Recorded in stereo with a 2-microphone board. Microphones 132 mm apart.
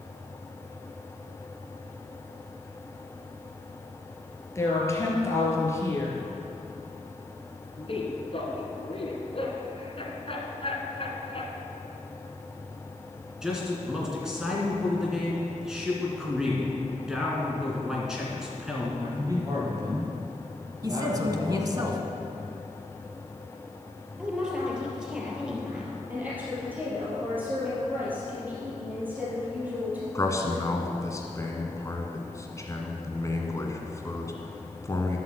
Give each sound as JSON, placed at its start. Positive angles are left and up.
{"t": 4.5, "sound": "a woman speaking", "side_deg": 20, "distance_m": 3.0}
{"t": 7.8, "sound": "a man speaking", "side_deg": 45, "distance_m": 2.0}
{"t": 13.4, "sound": "a man speaking", "side_deg": -5, "distance_m": 2.0}
{"t": 19.0, "sound": "a man speaking", "side_deg": -25, "distance_m": 4.5}
{"t": 20.8, "sound": "a man speaking", "side_deg": -30, "distance_m": 1.4}
{"t": 24.2, "sound": "a woman speaking", "side_deg": -5, "distance_m": 3.0}
{"t": 26.1, "sound": "a woman speaking", "side_deg": -15, "distance_m": 4.0}
{"t": 30.1, "sound": "a man speaking", "side_deg": 25, "distance_m": 1.5}